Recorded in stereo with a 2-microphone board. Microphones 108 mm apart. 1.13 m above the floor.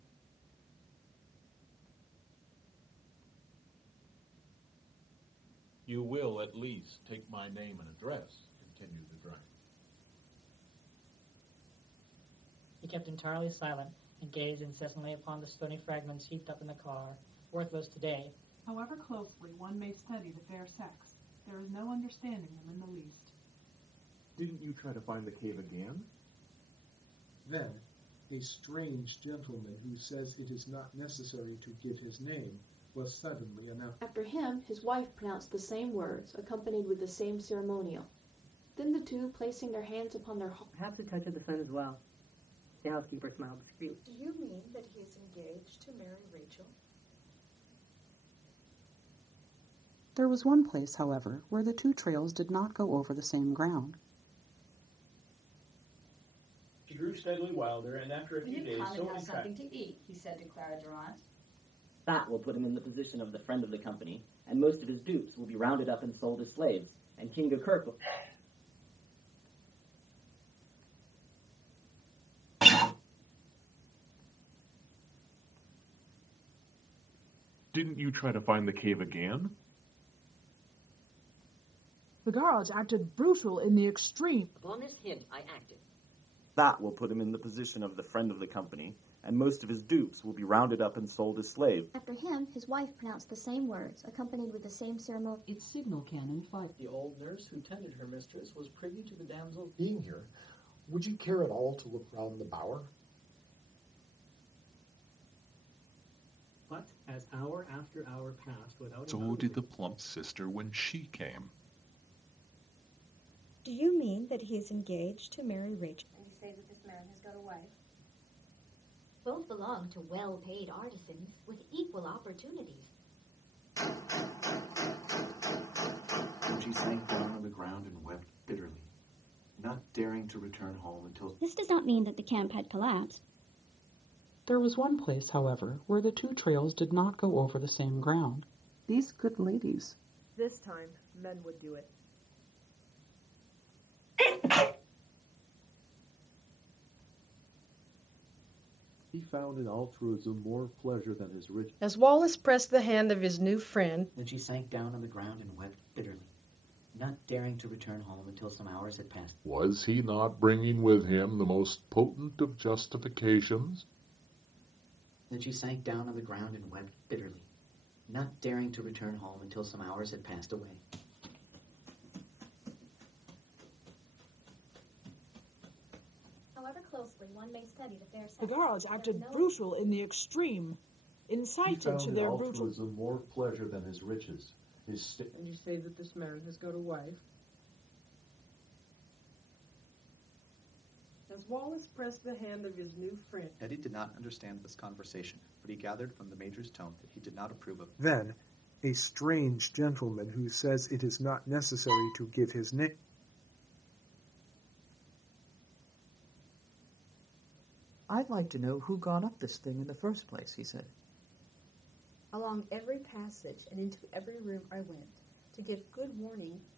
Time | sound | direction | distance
5.9 | a man speaking | 65° right (ahead or behind) | 1.2 m
12.8 | a man speaking | 55° right (ahead or behind) | 2.5 m
18.7 | a woman speaking | 45° right (ahead or behind) | 7.5 m
24.4 | a man speaking | 45° right (ahead or behind) | 1.5 m
27.5 | a man speaking | 45° left (ahead or behind) | 3 m
34.0 | a woman speaking | centre (ahead or behind) | 3 m
40.7 | a man speaking | 15° right (ahead or behind) | 2.5 m
44.0 | a woman speaking | 35° right (ahead or behind) | 5 m
50.2 | a woman speaking | 35° right (ahead or behind) | 0.6 m
56.9 | a man speaking | 30° right (ahead or behind) | 4.5 m
58.4 | a woman speaking | centre (ahead or behind) | 4 m
62.1 | a man speaking | 10° right (ahead or behind) | 2 m
68.0 | a sneeze | 20° right (ahead or behind) | 4.5 m
72.6 | a guitar | 5° right (ahead or behind) | 1.7 m
77.7 | a man speaking | 15° right (ahead or behind) | 1.1 m
82.3 | a woman speaking | 40° right (ahead or behind) | 0.5 m
84.5 | a man speaking | 10° left (ahead or behind) | 3 m
86.6 | a man speaking | 25° right (ahead or behind) | 0.8 m
91.9 | a woman speaking | 35° right (ahead or behind) | 1.6 m
95.5 | a woman speaking | 45° left (ahead or behind) | 1.9 m
96.8 | a man speaking | 55° right (ahead or behind) | 4.5 m
99.8 | a man speaking | 40° right (ahead or behind) | 2.5 m
106.7 | a man speaking | 15° right (ahead or behind) | 3.5 m
109.1 | a man speaking | 5° right (ahead or behind) | 0.9 m
113.7 | a woman speaking | 70° left (ahead or behind) | 0.6 m
116.1 | a woman speaking | 30° right (ahead or behind) | 6 m
119.2 | a woman speaking | 45° right (ahead or behind) | 3.5 m
123.8 | a gunshot | 30° left (ahead or behind) | 1.0 m
126.5 | a man speaking | 35° right (ahead or behind) | 7 m
131.4 | a woman speaking | 70° right (ahead or behind) | 0.6 m
134.5 | a woman speaking | 50° left (ahead or behind) | 0.8 m
138.9 | a woman speaking | 40° right (ahead or behind) | 0.5 m
140.4 | a woman speaking | 20° right (ahead or behind) | 1.2 m
144.2 | a sneeze | 5° left (ahead or behind) | 1.4 m
149.1 | a man speaking | 65° right (ahead or behind) | 0.7 m
151.8 | a woman speaking | centre (ahead or behind) | 0.6 m
154.2 | a man speaking | 65° right (ahead or behind) | 2.5 m
159.4 | a man speaking | 45° right (ahead or behind) | 0.7 m
165.3 | a man speaking | 40° right (ahead or behind) | 3.5 m
170.9 | footsteps | centre (ahead or behind) | 1.5 m
176.6 | a woman speaking | 35° right (ahead or behind) | 8 m
178.4 | a woman speaking | 70° left (ahead or behind) | 0.5 m
181.7 | a man speaking | 50° right (ahead or behind) | 3 m
185.3 | a woman speaking | 45° right (ahead or behind) | 1.9 m
191.3 | a woman speaking | 25° left (ahead or behind) | 2.0 m
193.6 | a man speaking | 5° left (ahead or behind) | 1.8 m
198.0 | a man speaking | 30° left (ahead or behind) | 0.6 m
201.9 | a violin | 60° right (ahead or behind) | 2.5 m
208.1 | a woman speaking | 30° right (ahead or behind) | 0.8 m
212.3 | a woman speaking | 30° left (ahead or behind) | 1.9 m